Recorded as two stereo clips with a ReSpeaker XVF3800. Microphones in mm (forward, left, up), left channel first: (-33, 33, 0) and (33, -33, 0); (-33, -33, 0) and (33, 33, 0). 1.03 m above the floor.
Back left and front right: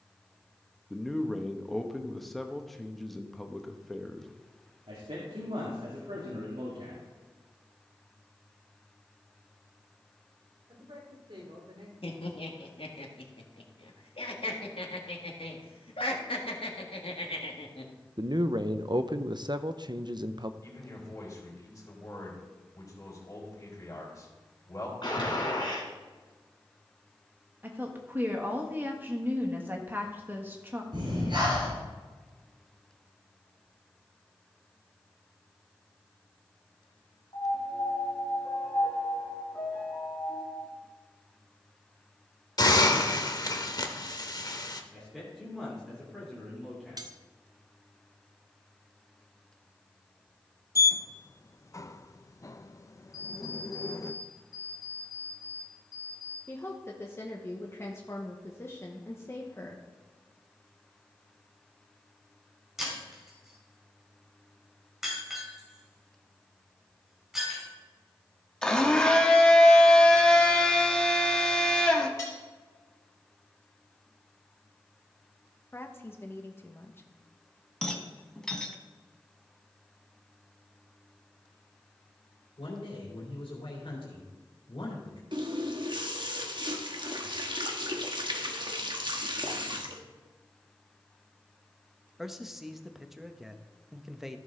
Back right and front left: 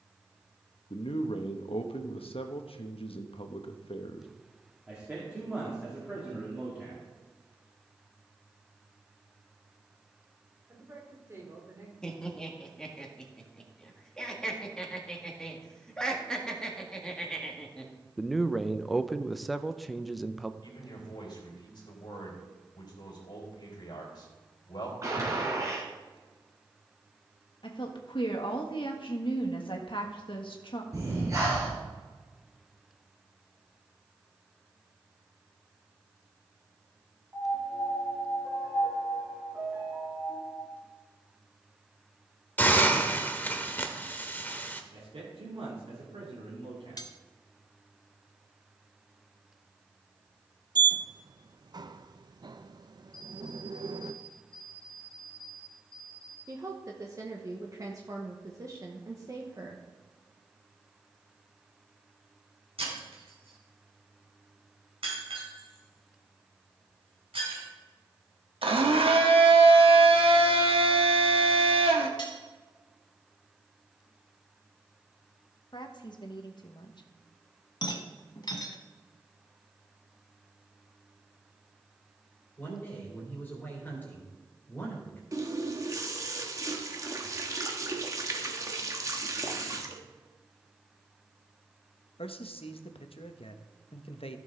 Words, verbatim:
The new reign opened with several changes in public affairs. I spent two months as a prisoner in Motown. At the breakfast table, the next. The new reign opened with several changes in public. Even your voice repeats the word which those old patriarchs. Well. I felt queer all the afternoon as I packed those trunks. I spent two months as a prisoner in Motown. She hoped that this interview would transform her position and save her. Perhaps he's been eating too much. One day, when he was away hunting, one of the... Ursa seized the pitcher again and conveyed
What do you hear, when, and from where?
0.9 s a man speaking: 135° right, 0.9 m
4.9 s a man speaking: 30° right, 2.5 m
10.7 s a man speaking: 15° right, 2.5 m
12.0 s laughter: 140° left, 1.7 m
18.2 s a man speaking: 45° right, 0.5 m
20.6 s a man speaking: 165° right, 3 m
25.0 s a gunshot: 100° left, 3 m
27.6 s a woman speaking: 115° right, 1.5 m
30.9 s breathing: 10° right, 4 m
37.3 s a piano: 105° left, 3 m
42.6 s a hiss: 160° left, 0.9 m
44.9 s a man speaking: 45° left, 3 m
47.0 s cutlery clinking: 90° right, 0.7 m
50.8 s a sliding door: 80° left, 0.5 m
53.1 s an alarm clock: 5° right, 2.5 m
56.5 s a woman speaking: 85° left, 1.1 m
62.8 s breaking glass: 40° left, 4.5 m
68.6 s a blender: 55° left, 1.1 m
72.2 s cutlery clinking: 170° right, 2.5 m
75.7 s a woman speaking: 165° right, 1.0 m
77.8 s a rattle: 145° right, 1.2 m
82.6 s a man speaking: 155° left, 3 m
85.3 s a running tap: 10° right, 1.1 m
92.2 s a man speaking: 130° right, 0.7 m